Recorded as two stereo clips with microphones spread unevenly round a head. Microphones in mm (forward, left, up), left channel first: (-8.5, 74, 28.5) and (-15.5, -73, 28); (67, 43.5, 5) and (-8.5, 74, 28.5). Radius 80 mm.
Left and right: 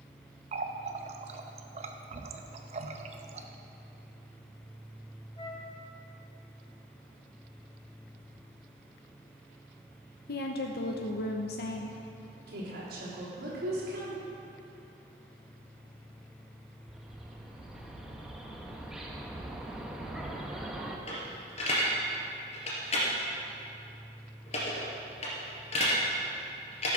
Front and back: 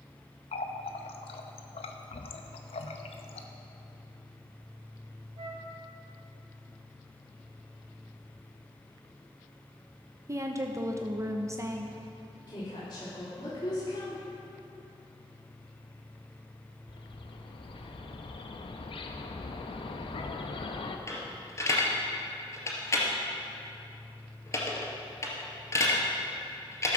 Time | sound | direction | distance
0.5 | a running tap | 40° right | 0.6 m
5.4 | a flute | 150° left | 1.3 m
10.3 | a woman speaking | 100° left | 0.8 m
12.5 | a woman speaking | 70° right | 3.5 m
16.9 | a bird | 5° right | 0.8 m
21.1 | a dropped coin | 35° left | 2.5 m